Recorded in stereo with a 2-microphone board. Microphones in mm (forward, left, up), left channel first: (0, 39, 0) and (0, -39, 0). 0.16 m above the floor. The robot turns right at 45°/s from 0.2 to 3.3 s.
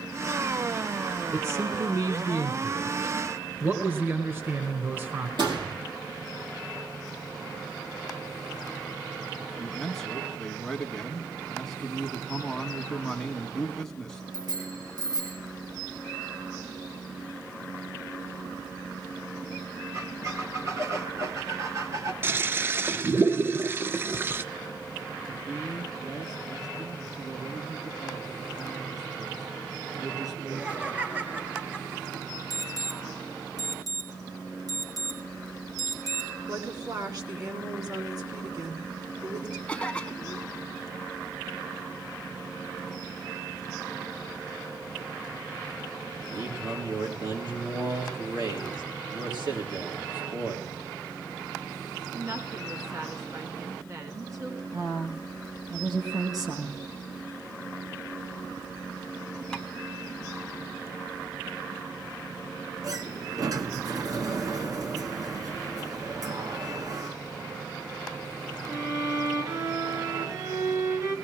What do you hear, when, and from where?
1.3 s a man speaking: 130° right, 1.3 m; by 5.3 s 40° right, 1.3 m
5.4 s a gunshot: 70° right (ahead or behind), 5 m
9.4 s a man speaking: 5° left (ahead or behind), 1.0 m
14.3 s a bicycle bell: 65° right (ahead or behind), 7 m
19.9 s a squeak: 40° right (ahead or behind), 1.7 m
22.2 s a toilet flushing: 30° right (ahead or behind), 0.7 m
25.3 s a man speaking: 55° right (ahead or behind), 4 m
30.4 s laughter: 20° right (ahead or behind), 3 m
32.5 s an alarm: 50° right (ahead or behind), 4 m
36.5 s a woman speaking: 55° right (ahead or behind), 2.5 m
39.7 s a cough: 15° left (ahead or behind), 1.1 m
46.2 s a man speaking: 65° right (ahead or behind), 3.5 m
52.1 s a woman speaking: 45° right (ahead or behind), 1.8 m
54.7 s a woman speaking: 50° right (ahead or behind), 3.5 m
59.5 s tapping: 10° left (ahead or behind), 1.2 m
62.8 s a sliding door: 50° right (ahead or behind), 1.4 m
68.7 s a violin: 50° right (ahead or behind), 3 m